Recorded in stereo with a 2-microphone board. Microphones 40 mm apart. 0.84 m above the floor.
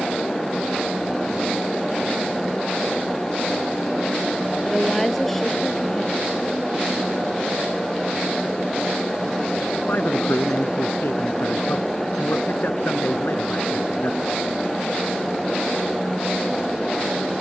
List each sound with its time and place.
4.6 s a woman speaking: 5° left (ahead or behind)
9.9 s a man speaking: 65° left (ahead or behind)